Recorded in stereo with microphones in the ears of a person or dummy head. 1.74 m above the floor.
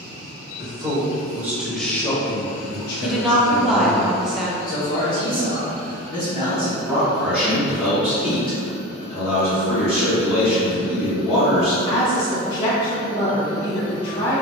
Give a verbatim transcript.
The thought was too shocking. He did not rely upon the sound. So far as he saw, this balance of rock crushing develops heat and allows a further circulation of heated waters. As his objection lowered, either contrived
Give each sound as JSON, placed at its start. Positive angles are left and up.
{"t": 0.6, "sound": "a man speaking", "side_deg": -20, "distance_m": 1.2}
{"t": 3.0, "sound": "a woman speaking", "side_deg": 5, "distance_m": 0.6}
{"t": 4.7, "sound": "a man speaking", "side_deg": 35, "distance_m": 1.4}
{"t": 6.8, "sound": "a man speaking", "side_deg": 10, "distance_m": 0.9}
{"t": 11.9, "sound": "a woman speaking", "side_deg": 40, "distance_m": 0.9}